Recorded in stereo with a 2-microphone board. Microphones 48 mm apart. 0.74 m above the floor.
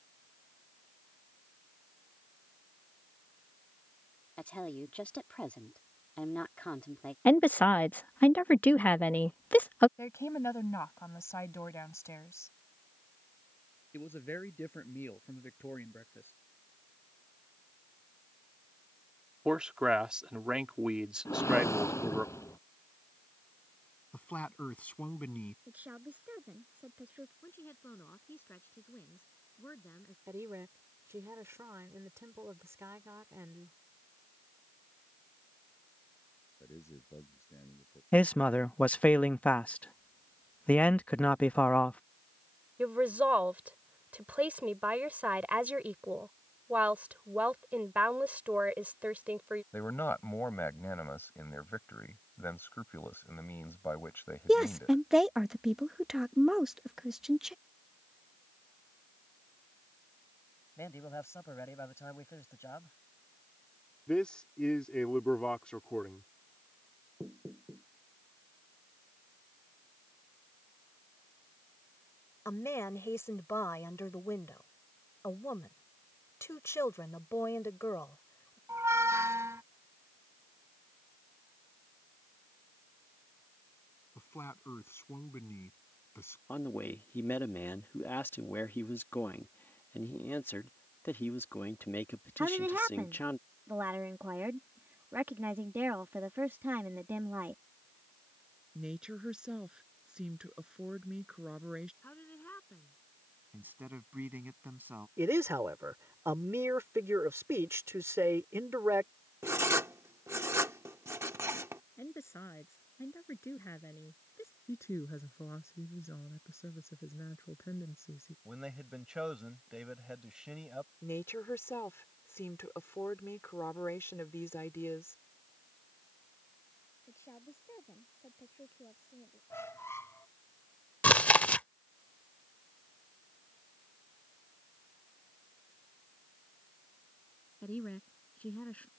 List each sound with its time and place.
4.4 s a woman speaking: 30° left (ahead or behind)
7.2 s a woman speaking: 35° left (ahead or behind)
10.0 s a woman speaking: 75° left (ahead or behind)
13.9 s a man speaking: 50° left (ahead or behind)
19.4 s a man speaking: 20° right (ahead or behind)
21.2 s a whoosh: 85° left
24.1 s a man speaking: 30° left (ahead or behind)
25.7 s a woman speaking: 35° right (ahead or behind)
27.4 s a woman speaking: 50° left (ahead or behind)
30.3 s a woman speaking: 70° right (ahead or behind)
36.6 s a man speaking: 80° left
38.1 s a man speaking: 30° left (ahead or behind)
42.8 s a woman speaking: 30° right (ahead or behind)
49.7 s a man speaking: 50° left (ahead or behind)
54.5 s a woman speaking: 10° right (ahead or behind)
60.8 s a man speaking: 70° left (ahead or behind)
64.1 s a man speaking: 20° left (ahead or behind)
67.2 s knocking: 25° right (ahead or behind)
72.5 s a woman speaking: 70° left (ahead or behind)
78.7 s a squeak: 85° right
84.2 s a man speaking: 60° left (ahead or behind)
86.5 s a man speaking: 50° left (ahead or behind)
92.4 s a woman speaking: 50° right (ahead or behind)
98.8 s a woman speaking: 15° right (ahead or behind)
102.0 s a woman speaking: 40° left (ahead or behind)
103.5 s a man speaking: 40° right (ahead or behind)
105.2 s a man speaking: 70° right (ahead or behind)
109.4 s writing: 75° right (ahead or behind)
112.0 s a woman speaking: 70° left (ahead or behind)
114.7 s a woman speaking: 70° left (ahead or behind)
118.5 s a man speaking: 15° right (ahead or behind)
121.0 s a woman speaking: 60° left (ahead or behind)
127.1 s a woman speaking: 65° left (ahead or behind)
129.5 s a squeak: 60° left (ahead or behind)
131.0 s chewing: 30° left (ahead or behind)
137.6 s a woman speaking: 30° left (ahead or behind)